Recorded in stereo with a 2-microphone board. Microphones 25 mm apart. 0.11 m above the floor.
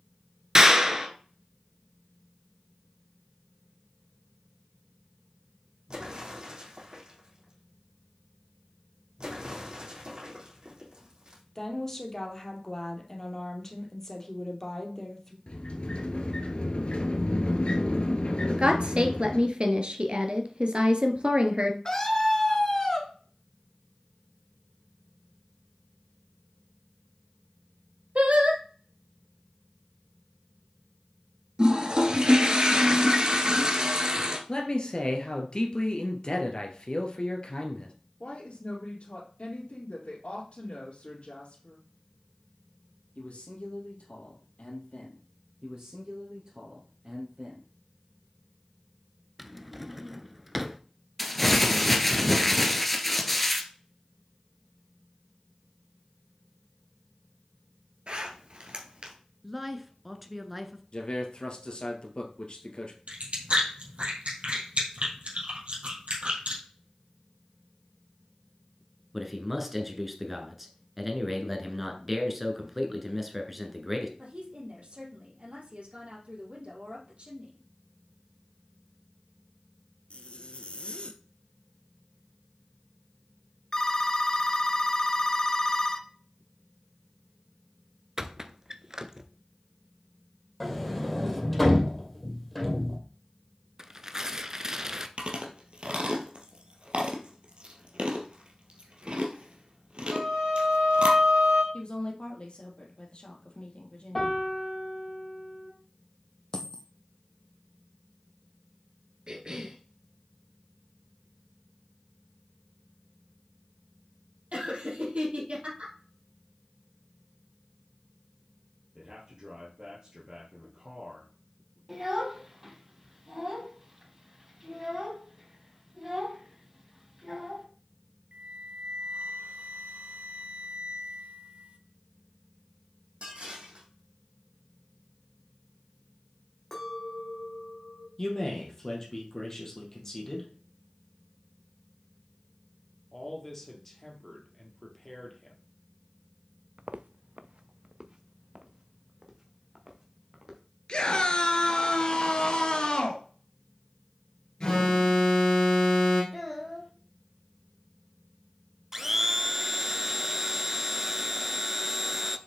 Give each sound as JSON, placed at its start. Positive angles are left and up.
{"t": 0.6, "sound": "a clap", "side_deg": -25, "distance_m": 1.3}
{"t": 5.9, "sound": "an explosion", "side_deg": -40, "distance_m": 3.5}
{"t": 11.6, "sound": "a woman speaking", "side_deg": 15, "distance_m": 2.5}
{"t": 15.5, "sound": "a sliding door", "side_deg": 50, "distance_m": 1.3}
{"t": 18.5, "sound": "a woman speaking", "side_deg": -50, "distance_m": 1.6}
{"t": 21.9, "sound": "a scream", "side_deg": 20, "distance_m": 1.9}
{"t": 28.1, "sound": "singing", "side_deg": -65, "distance_m": 1.2}
{"t": 31.6, "sound": "a toilet flushing", "side_deg": -35, "distance_m": 1.5}
{"t": 34.5, "sound": "a man speaking", "side_deg": 40, "distance_m": 2.0}
{"t": 38.2, "sound": "a woman speaking", "side_deg": 50, "distance_m": 3.5}
{"t": 43.1, "sound": "a man speaking", "side_deg": 60, "distance_m": 3.0}
{"t": 45.6, "sound": "a man speaking", "side_deg": -35, "distance_m": 2.5}
{"t": 49.4, "sound": "a drawer", "side_deg": -5, "distance_m": 0.6}
{"t": 51.2, "sound": "crumpling", "side_deg": 5, "distance_m": 1.3}
{"t": 58.1, "sound": "a zipper", "side_deg": -50, "distance_m": 2.0}
{"t": 59.4, "sound": "a woman speaking", "side_deg": -5, "distance_m": 1.1}
{"t": 60.9, "sound": "a man speaking", "side_deg": 40, "distance_m": 2.5}
{"t": 63.1, "sound": "chewing", "side_deg": -60, "distance_m": 3.5}
{"t": 69.1, "sound": "a man speaking", "side_deg": -5, "distance_m": 1.7}
{"t": 74.2, "sound": "a woman speaking", "side_deg": -55, "distance_m": 5.0}
{"t": 80.1, "sound": "a zipper", "side_deg": 50, "distance_m": 1.0}
{"t": 83.7, "sound": "a phone ringing", "side_deg": 25, "distance_m": 0.8}
{"t": 88.2, "sound": "a squeak", "side_deg": -25, "distance_m": 0.7}
{"t": 90.6, "sound": "a sliding door", "side_deg": 5, "distance_m": 2.5}
{"t": 93.8, "sound": "tearing paper", "side_deg": -25, "distance_m": 0.7}
{"t": 95.2, "sound": "chewing", "side_deg": -45, "distance_m": 1.7}
{"t": 100.1, "sound": "a violin", "side_deg": -50, "distance_m": 5.5}
{"t": 101.7, "sound": "a woman speaking", "side_deg": 45, "distance_m": 3.0}
{"t": 104.2, "sound": "a piano", "side_deg": 10, "distance_m": 4.5}
{"t": 106.5, "sound": "a dropped coin", "side_deg": 30, "distance_m": 1.2}
{"t": 109.3, "sound": "a cough", "side_deg": -35, "distance_m": 1.5}
{"t": 114.5, "sound": "laughter", "side_deg": -60, "distance_m": 4.0}
{"t": 119.0, "sound": "a man speaking", "side_deg": -35, "distance_m": 3.0}
{"t": 121.9, "sound": "a child speaking", "side_deg": -20, "distance_m": 3.0}
{"t": 128.3, "sound": "a flute", "side_deg": -60, "distance_m": 0.7}
{"t": 133.2, "sound": "dishes clattering", "side_deg": -55, "distance_m": 3.5}
{"t": 136.7, "sound": "a clink", "side_deg": 15, "distance_m": 3.0}
{"t": 138.2, "sound": "a man speaking", "side_deg": 20, "distance_m": 3.0}
{"t": 143.1, "sound": "a man speaking", "side_deg": 10, "distance_m": 2.5}
{"t": 146.8, "sound": "footsteps", "side_deg": -80, "distance_m": 0.6}
{"t": 150.9, "sound": "a scream", "side_deg": 40, "distance_m": 1.4}
{"t": 154.6, "sound": "an alarm", "side_deg": 35, "distance_m": 2.5}
{"t": 156.3, "sound": "a child speaking", "side_deg": -5, "distance_m": 2.0}
{"t": 158.9, "sound": "a blender", "side_deg": -15, "distance_m": 0.7}